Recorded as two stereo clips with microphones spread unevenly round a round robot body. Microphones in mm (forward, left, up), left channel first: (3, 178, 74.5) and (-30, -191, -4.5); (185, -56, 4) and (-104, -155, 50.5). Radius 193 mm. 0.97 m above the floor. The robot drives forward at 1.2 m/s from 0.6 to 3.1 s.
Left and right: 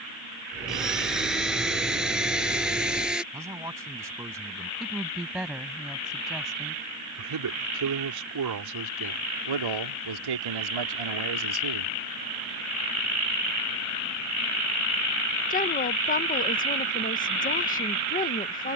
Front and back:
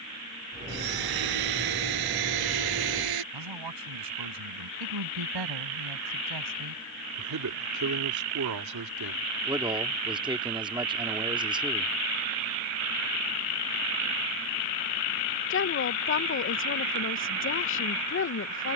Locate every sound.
0.7 s a blender: 175° left
3.3 s a man speaking: straight behind
4.8 s a woman speaking: 175° left
7.2 s a man speaking: 135° right
9.5 s a man speaking: 85° right
15.5 s a woman speaking: 10° left